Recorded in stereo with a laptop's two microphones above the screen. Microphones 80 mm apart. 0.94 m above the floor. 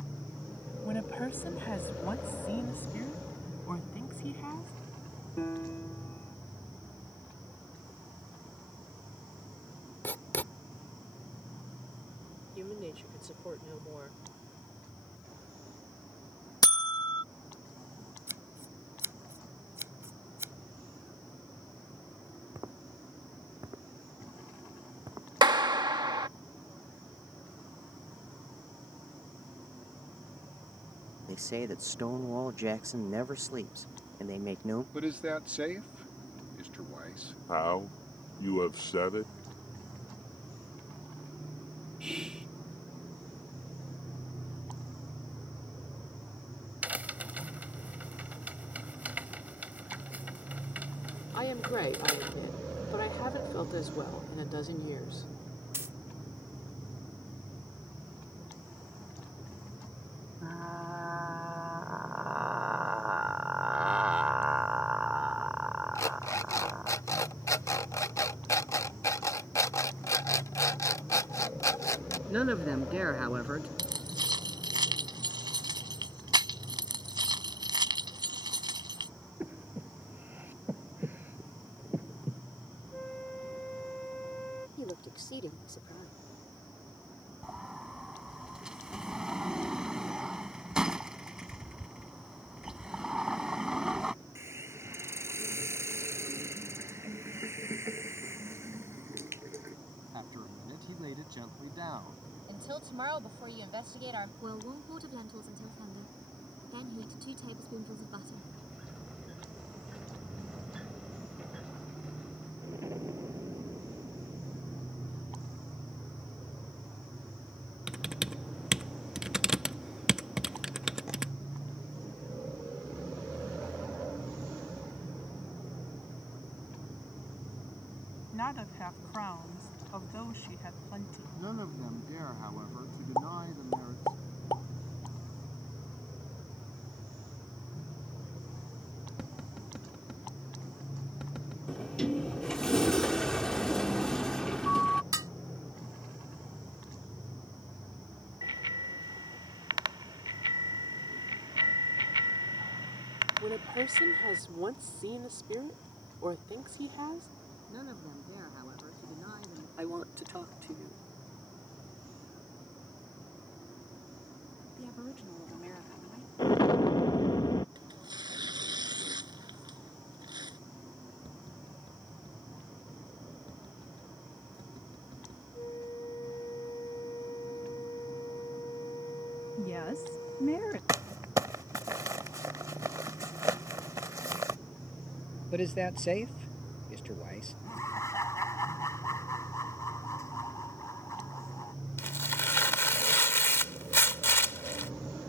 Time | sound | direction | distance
0.8 | a woman speaking | 25° left (ahead or behind) | ?
5.4 | a piano | 35° left (ahead or behind) | ?
10.0 | writing | 25° left (ahead or behind) | ?
12.6 | a woman speaking | 5° right (ahead or behind) | ?
16.6 | a buzzer | 60° left (ahead or behind) | ?
18.3 | scissors | 30° right (ahead or behind) | ?
22.6 | footsteps | 45° right (ahead or behind) | ?
25.4 | a clap | 75° right (ahead or behind) | ?
31.3 | a man speaking | 40° right (ahead or behind) | ?
34.9 | a man speaking | 15° right (ahead or behind) | ?
37.5 | a man speaking | 65° left (ahead or behind) | ?
42.0 | whispering | 10° right (ahead or behind) | ?
46.8 | a crack | 20° right (ahead or behind) | ?
51.3 | a woman speaking | 70° left (ahead or behind) | ?
55.7 | a dropped coin | 30° right (ahead or behind) | ?
60.4 | frying | 15° right (ahead or behind) | ?
66.0 | an alarm clock | 40° left (ahead or behind) | ?
72.3 | a man speaking | 15° right (ahead or behind) | ?
73.8 | keys jangling | 75° right (ahead or behind) | ?
79.4 | breathing | 25° right (ahead or behind) | ?
82.9 | a flute | 15° left (ahead or behind) | ?
84.8 | a woman speaking | 75° left (ahead or behind) | ?
87.4 | a sliding door | 10° right (ahead or behind) | ?
94.3 | a hiss | 35° right (ahead or behind) | ?
100.1 | a man speaking | 70° right (ahead or behind) | ?
102.5 | a woman speaking | 80° right | ?
104.4 | a woman speaking | 80° right | ?
108.3 | a sliding door | 10° right (ahead or behind) | ?
112.6 | an explosion | 40° right (ahead or behind) | ?
117.9 | typing on a keyboard | 10° right (ahead or behind) | ?
128.3 | a woman speaking | 30° left (ahead or behind) | ?
131.3 | a man speaking | 50° right (ahead or behind) | ?
133.2 | a pop | 70° left (ahead or behind) | ?
139.2 | tapping | 5° right (ahead or behind) | ?
141.7 | a sliding door | 5° left (ahead or behind) | ?
145.1 | dishes clattering | 50° right (ahead or behind) | ?
148.4 | a bicycle bell | 80° right | ?
153.4 | a woman speaking | 80° right | ?
157.7 | a man speaking | 55° right (ahead or behind) | ?
159.8 | a woman speaking | 30° right (ahead or behind) | ?
164.8 | a woman speaking | 5° left (ahead or behind) | ?
166.4 | an explosion | 65° left (ahead or behind) | ?
167.8 | tearing paper | 70° right (ahead or behind) | ?
171.2 | tapping | 80° right | ?
175.5 | a flute | 70° left (ahead or behind) | ?
179.6 | a woman speaking | 30° left (ahead or behind) | ?
180.9 | crumpling | 45° right (ahead or behind) | ?
185.5 | a man speaking | 10° left (ahead or behind) | ?
187.6 | laughter | 40° left (ahead or behind) | ?
192.0 | tearing paper | 30° left (ahead or behind) | ?